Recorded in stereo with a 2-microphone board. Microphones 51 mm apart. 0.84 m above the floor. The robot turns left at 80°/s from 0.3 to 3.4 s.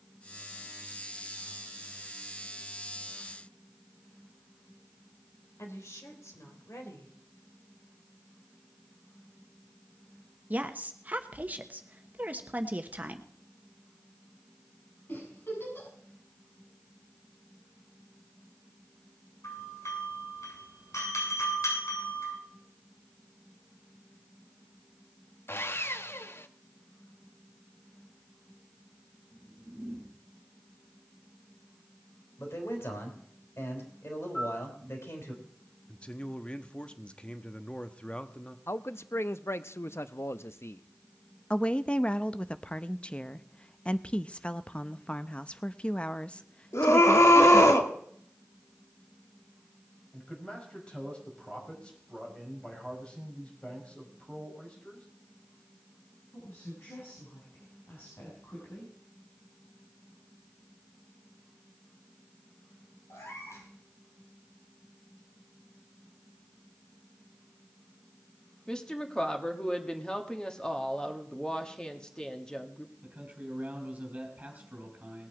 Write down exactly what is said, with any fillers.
And if shirt's not ready, Yes, have patience. There is plenty of time. But they went on, and in a little while they came to. Continual reinforcements came to the north throughout the night. How could springs break through such walls as these? Away they rattled with a parting cheer, and peace fell upon the farmhouse for a few hours. And could Master tell us the profits brought in by harvesting these banks of pearl oysters? What would suggest like? Asked Beth quickly. Mister McCarver, who had been helping us all out of the wash hand stand jug. The country around was of that pastoral kind,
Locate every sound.
5.6 s a woman speaking: 80° left, 3 m
10.5 s a woman speaking: 30° right (ahead or behind), 1.0 m
15.1 s a giggle: 55° left (ahead or behind), 7.5 m
19.4 s a doorbell: 80° left, 8.5 m
25.5 s sawing: 50° left (ahead or behind), 0.6 m
29.3 s a whoosh: 5° left (ahead or behind), 4.5 m
32.4 s a man speaking: 55° left (ahead or behind), 3.5 m
34.3 s a piano: 20° left (ahead or behind), 3 m
35.9 s a man speaking: 20° left (ahead or behind), 1.0 m
38.7 s a man speaking: 55° left (ahead or behind), 0.6 m
41.5 s a woman speaking: 25° left (ahead or behind), 0.5 m
46.7 s a scream: 70° left (ahead or behind), 1.8 m
50.1 s a man speaking: 25° left (ahead or behind), 5.5 m
56.3 s a woman speaking: 55° left (ahead or behind), 5.5 m
63.1 s a cat meowing: 75° left (ahead or behind), 3.5 m
68.7 s a woman speaking: 10° left (ahead or behind), 1.6 m
73.0 s a man speaking: 25° right (ahead or behind), 4 m